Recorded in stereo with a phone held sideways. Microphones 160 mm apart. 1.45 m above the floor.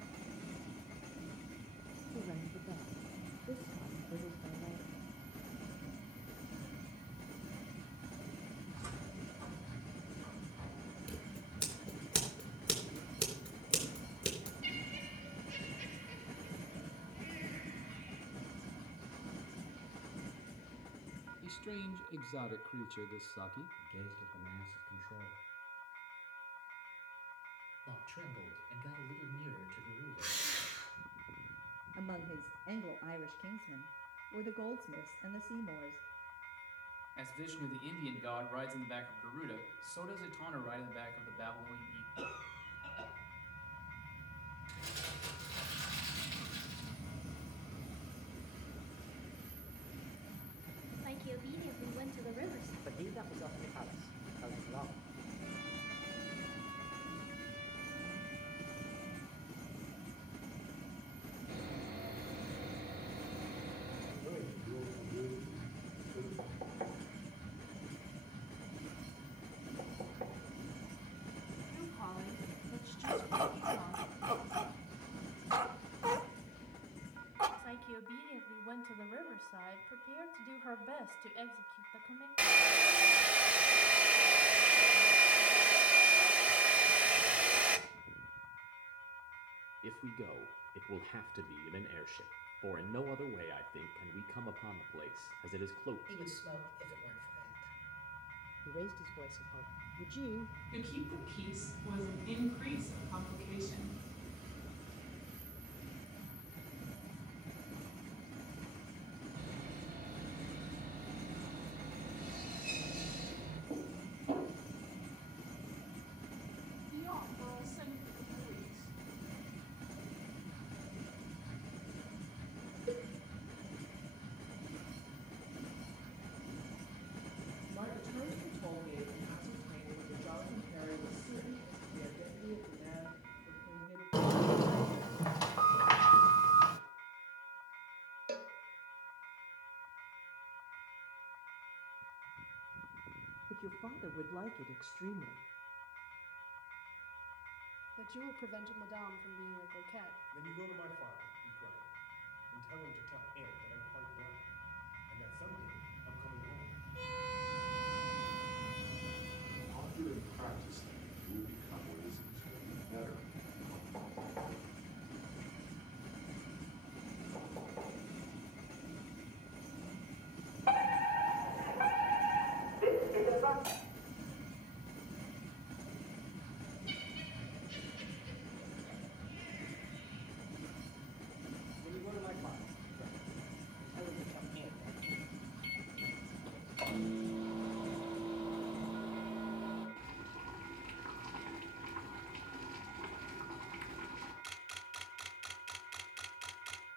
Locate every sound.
2.1 s a woman speaking: 5° right (ahead or behind), 0.8 m
8.6 s a cupboard door: 20° right (ahead or behind), 3.5 m
11.1 s scissors: 5° left (ahead or behind), 3.5 m
14.6 s laughter: 50° right (ahead or behind), 3.5 m
21.4 s a man speaking: 35° left (ahead or behind), 1.0 m
23.8 s a man speaking: 75° right (ahead or behind), 1.2 m
27.9 s a man speaking: 80° right, 2 m
30.2 s a drill: 5° right (ahead or behind), 7.5 m
32.0 s a woman speaking: 70° right (ahead or behind), 0.6 m
37.2 s a man speaking: centre (ahead or behind), 2.5 m
42.1 s a cough: centre (ahead or behind), 8.5 m
44.7 s crumpling: 20° right (ahead or behind), 8.5 m
51.0 s a woman speaking: 75° right (ahead or behind), 1.4 m
52.9 s a man speaking: centre (ahead or behind), 1.2 m
55.4 s a trumpet: 55° right (ahead or behind), 3.5 m
61.5 s sawing: 85° right, 4.5 m
64.2 s a man speaking: 50° right (ahead or behind), 6.5 m
66.4 s knocking: 70° right (ahead or behind), 1.7 m
71.7 s a woman speaking: 15° left (ahead or behind), 1.6 m
73.0 s a dog barking: 25° right (ahead or behind), 1.1 m
77.6 s a woman speaking: 10° left (ahead or behind), 1.4 m
82.4 s a hair dryer: 10° right (ahead or behind), 0.8 m
89.8 s a man speaking: 65° right (ahead or behind), 0.6 m
96.1 s a man speaking: 70° right (ahead or behind), 5 m
98.7 s a man speaking: 30° left (ahead or behind), 0.5 m
100.7 s a woman speaking: 5° right (ahead or behind), 7 m
109.4 s sawing: 65° right (ahead or behind), 2.5 m
113.7 s dishes clattering: 40° right (ahead or behind), 5 m
116.9 s a woman speaking: 25° right (ahead or behind), 3 m
122.9 s a cowbell: 80° right, 1.2 m
127.7 s a woman speaking: 45° right (ahead or behind), 2 m
134.1 s a sliding door: 25° left (ahead or behind), 0.7 m
138.3 s a cowbell: 70° right (ahead or behind), 0.8 m
143.5 s a woman speaking: 5° right (ahead or behind), 0.7 m
148.0 s a woman speaking: 25° right (ahead or behind), 1.3 m
150.3 s a man speaking: 70° right (ahead or behind), 4 m
156.9 s a violin: 40° right (ahead or behind), 7 m
159.7 s a man speaking: 20° right (ahead or behind), 9 m
163.9 s knocking: 5° left (ahead or behind), 4.5 m
170.7 s a fire alarm: 60° right (ahead or behind), 2.5 m
173.6 s breaking glass: 10° right (ahead or behind), 8 m
176.9 s laughter: 30° right (ahead or behind), 6 m
181.8 s a man speaking: 35° right (ahead or behind), 4.5 m
185.0 s a microwave: 30° right (ahead or behind), 3 m
190.0 s boiling: 60° right (ahead or behind), 2.5 m
194.4 s a camera shutter: centre (ahead or behind), 1.0 m